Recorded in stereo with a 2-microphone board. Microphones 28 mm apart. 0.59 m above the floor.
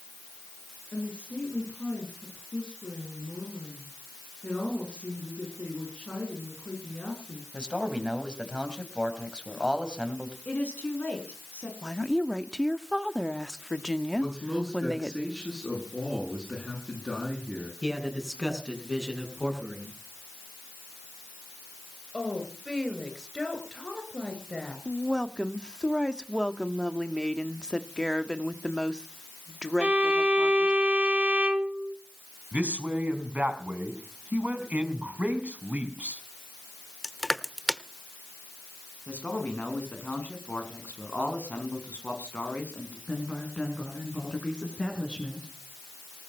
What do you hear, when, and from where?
0.9 s a woman speaking: 60° left (ahead or behind), 9 m
7.5 s a man speaking: 30° right (ahead or behind), 4 m
10.4 s a woman speaking: 80° left, 7 m
11.8 s a woman speaking: 10° right (ahead or behind), 0.9 m
14.2 s a man speaking: 25° left (ahead or behind), 7.5 m
17.8 s a man speaking: 5° right (ahead or behind), 5.5 m
22.1 s a woman speaking: 20° left (ahead or behind), 8.5 m
24.9 s a woman speaking: 30° left (ahead or behind), 1.2 m
29.8 s a violin: 55° right (ahead or behind), 1.5 m
32.5 s a man speaking: 65° right (ahead or behind), 4 m
37.0 s crushing: 10° left (ahead or behind), 1.0 m
39.1 s a man speaking: 75° left (ahead or behind), 6 m
43.1 s a woman speaking: 40° left (ahead or behind), 5.5 m